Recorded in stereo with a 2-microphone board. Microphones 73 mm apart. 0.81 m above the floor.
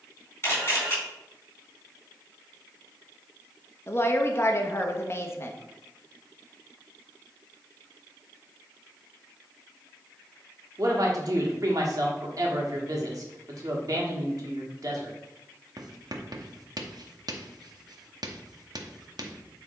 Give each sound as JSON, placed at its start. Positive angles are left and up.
{"t": 0.4, "sound": "a camera shutter", "side_deg": 35, "distance_m": 3.0}
{"t": 3.9, "sound": "a woman speaking", "side_deg": 35, "distance_m": 0.9}
{"t": 10.8, "sound": "a man speaking", "side_deg": -55, "distance_m": 1.6}
{"t": 15.8, "sound": "writing", "side_deg": -65, "distance_m": 0.8}